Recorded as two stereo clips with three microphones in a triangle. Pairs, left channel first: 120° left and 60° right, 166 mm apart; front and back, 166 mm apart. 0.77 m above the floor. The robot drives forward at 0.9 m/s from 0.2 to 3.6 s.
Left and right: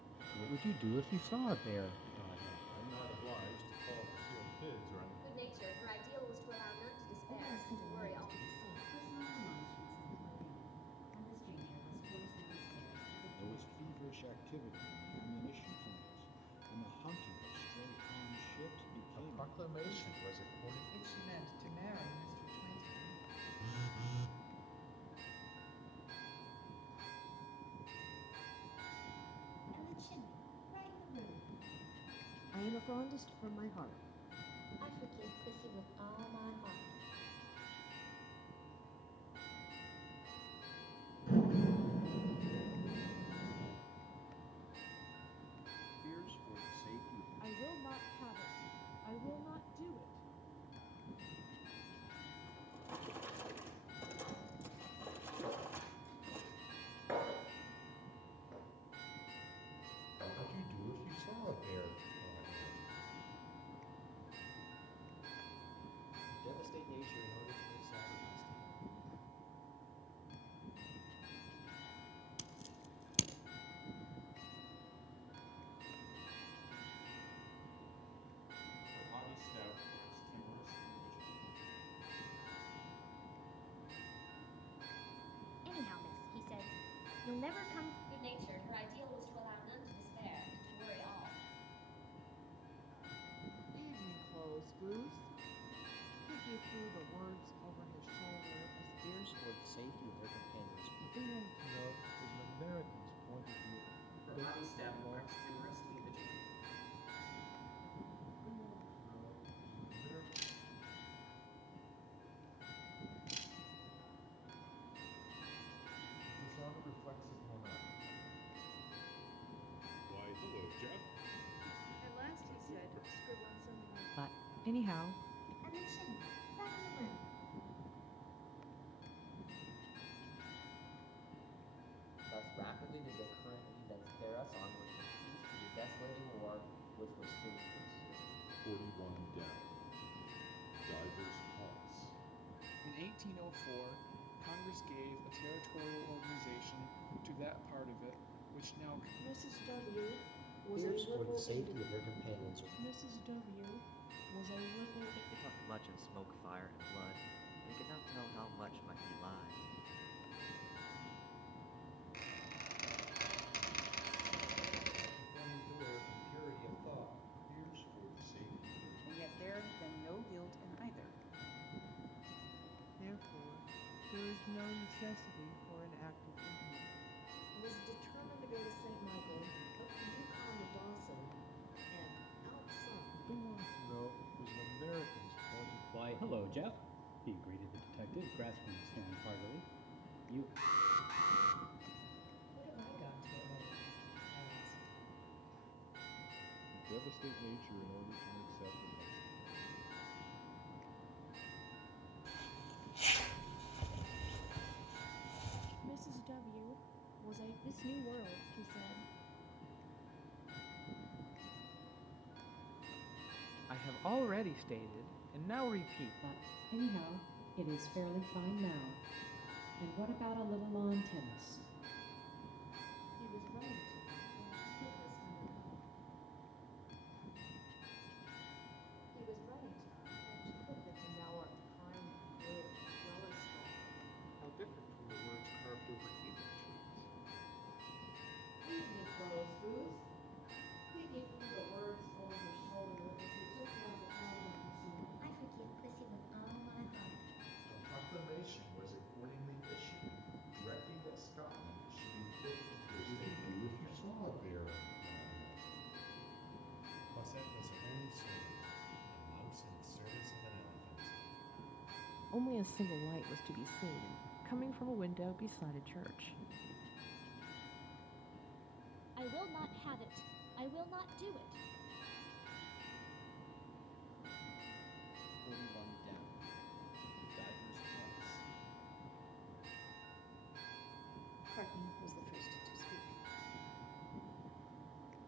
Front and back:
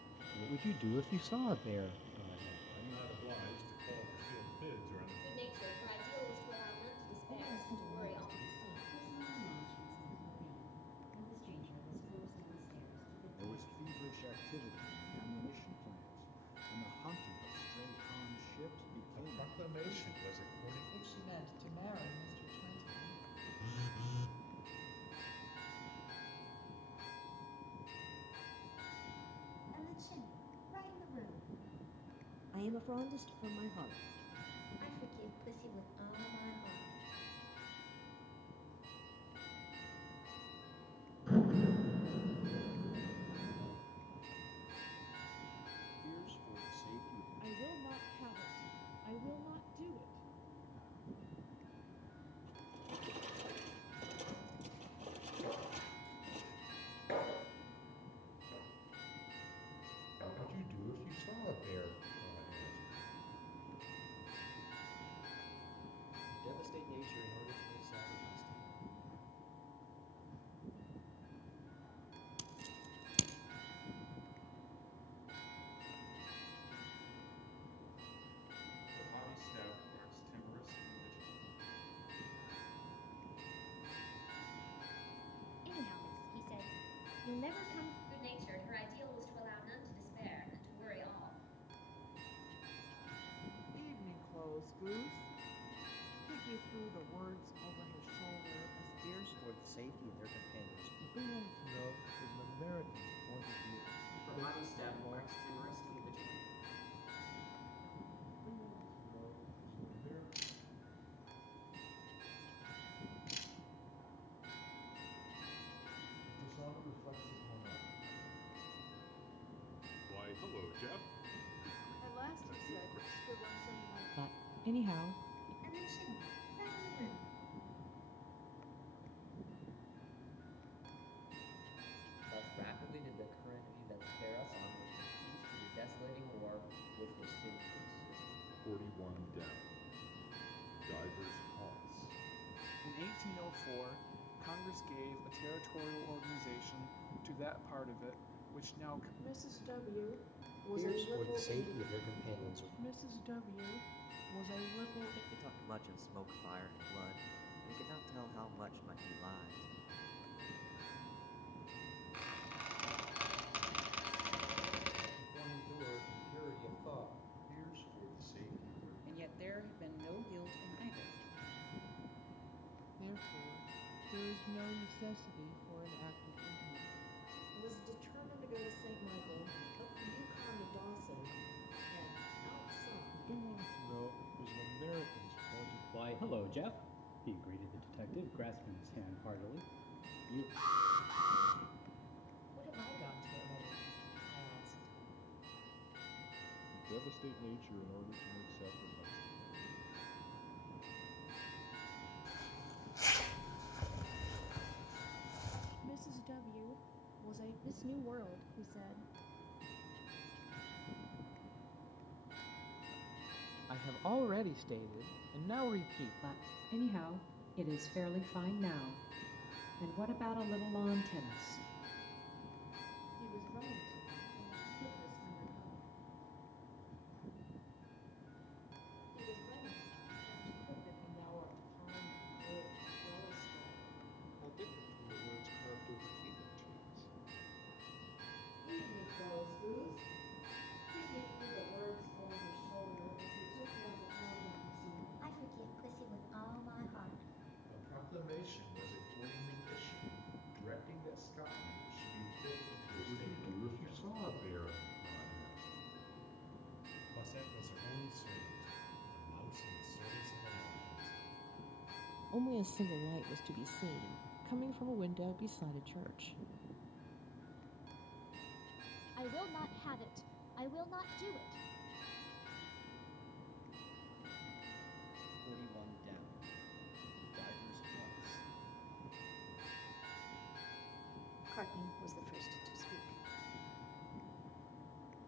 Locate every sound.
0.3 s a man speaking: 10° right, 1.0 m; by 2.6 s 175° right, 1.3 m
2.7 s a man speaking: 175° right, 2.5 m
5.2 s a woman speaking: 50° left, 3 m
7.3 s a woman speaking: 120° right, 4.5 m
8.9 s a woman speaking: 50° left, 7 m
13.4 s a man speaking: 120° left, 1.1 m
19.1 s a man speaking: straight behind, 2.5 m
20.9 s a woman speaking: 55° right, 4 m
23.6 s a phone buzzing: 30° right, 0.6 m
29.7 s a woman speaking: 70° left, 6.5 m
32.5 s a woman speaking: 165° left, 1.0 m
34.8 s a woman speaking: straight ahead, 3.5 m
41.3 s a door slam: 90° left, 7 m
46.0 s a man speaking: 40° left, 1.4 m
47.4 s a woman speaking: 170° right, 0.7 m
52.5 s a drawer: 135° right, 5.5 m
55.4 s a clink: 15° left, 8 m
60.2 s a man speaking: 30° right, 3 m
66.3 s a man speaking: 155° left, 2 m
72.4 s scissors: 145° left, 0.9 m
78.9 s a man speaking: 15° right, 6.5 m
85.7 s a woman speaking: 25° left, 1.3 m
88.1 s a woman speaking: 5° right, 5.5 m
93.7 s a woman speaking: 50° right, 0.9 m
99.0 s a man speaking: 70° left, 0.9 m
101.0 s a man speaking: 40° right, 0.8 m
104.3 s a man speaking: 65° right, 9.5 m
108.3 s a man speaking: 20° left, 8 m
110.3 s a camera shutter: 20° right, 2.5 m
116.3 s a man speaking: 45° left, 3 m
120.1 s a man speaking: 80° right, 2 m
122.0 s a woman speaking: 65° right, 2 m
124.2 s a woman speaking: 150° right, 0.6 m
125.6 s a woman speaking: 165° right, 5 m
132.3 s a man speaking: straight behind, 3.5 m
138.7 s a man speaking: 70° left, 1.5 m
142.8 s a man speaking: 75° right, 1.0 m
149.2 s a woman speaking: 65° left, 2 m
150.8 s a man speaking: 120° right, 3 m
152.8 s a woman speaking: 80° right, 1.3 m
155.3 s a man speaking: 130° right, 1.1 m
162.1 s a squeak: 100° left, 3 m
165.2 s a man speaking: 55° right, 2.5 m
167.5 s a man speaking: 25° right, 4.5 m
169.1 s a woman speaking: 170° right, 1.4 m
173.0 s a woman speaking: straight behind, 0.8 m
177.6 s a woman speaking: 150° left, 2 m
183.1 s a man speaking: 165° left, 1.2 m
185.9 s a man speaking: 35° right, 1.0 m
190.6 s an alarm: 115° left, 2 m
192.6 s a woman speaking: 90° left, 5 m
196.7 s a man speaking: 35° right, 0.6 m
202.2 s a zipper: 70° left, 4.5 m
205.8 s a woman speaking: 20° right, 1.3 m
207.6 s a woman speaking: 125° left, 0.7 m
213.7 s a man speaking: 135° right, 0.5 m
216.2 s a woman speaking: 90° right, 1.6 m
223.2 s a woman speaking: 65° left, 9.5 m
229.1 s a woman speaking: 5° left, 2 m
231.0 s a woman speaking: 45° left, 2.5 m
234.4 s a man speaking: 40° left, 1.6 m
238.6 s a woman speaking: 5° left, 10 m
245.2 s a woman speaking: 70° right, 5.5 m
247.7 s a man speaking: 5° left, 9 m
252.9 s a man speaking: 85° left, 6.5 m
257.1 s a man speaking: 30° right, 3.5 m
262.3 s a woman speaking: 165° right, 0.5 m
269.2 s a woman speaking: 45° right, 0.8 m
275.4 s a man speaking: 155° left, 1.1 m
281.5 s a woman speaking: 90° left, 1.7 m